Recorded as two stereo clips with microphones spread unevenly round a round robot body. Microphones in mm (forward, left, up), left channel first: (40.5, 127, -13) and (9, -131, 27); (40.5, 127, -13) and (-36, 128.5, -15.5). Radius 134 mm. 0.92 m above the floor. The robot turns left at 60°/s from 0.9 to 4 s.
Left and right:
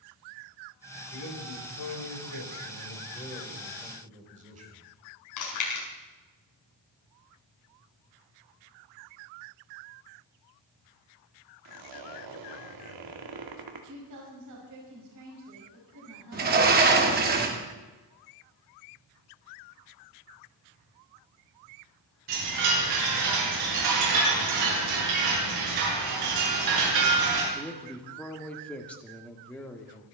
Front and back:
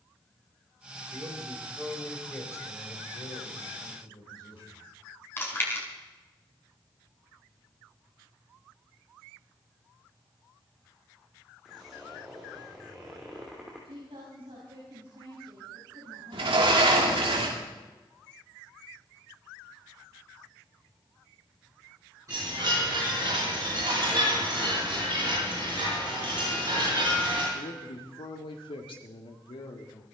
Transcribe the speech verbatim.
Io dico che ce n'è davvero tanto giorno dopo. It will be firmly fixed and in a very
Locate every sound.
1.1 s a man speaking: 140° left, 3.5 m; by 4.8 s 30° right, 3.5 m
5.4 s chewing: 60° left, 5.5 m
11.7 s a zipper: 95° right, 2.5 m
13.8 s a woman speaking: 130° right, 6 m
16.3 s a sliding door: 160° right, 2 m
22.3 s a chime: 105° right, 9 m
27.6 s a man speaking: straight ahead, 2.5 m